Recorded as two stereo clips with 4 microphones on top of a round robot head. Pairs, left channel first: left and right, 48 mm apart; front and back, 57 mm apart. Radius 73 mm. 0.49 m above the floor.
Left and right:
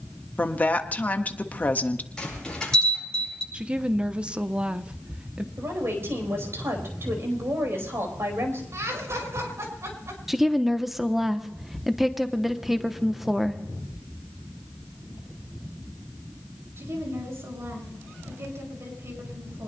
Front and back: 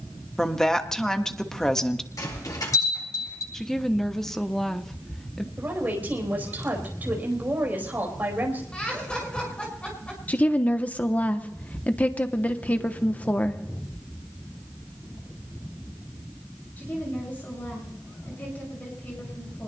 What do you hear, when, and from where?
0.4 s a woman speaking: 75° left, 1.4 m
2.2 s a bell: 15° left, 8 m
3.5 s a woman speaking: 75° right, 1.0 m
5.6 s a woman speaking: 120° right, 4.5 m
8.7 s laughter: 75° right, 5.5 m
10.3 s a woman speaking: 10° right, 1.0 m
16.8 s a woman speaking: 60° right, 6.5 m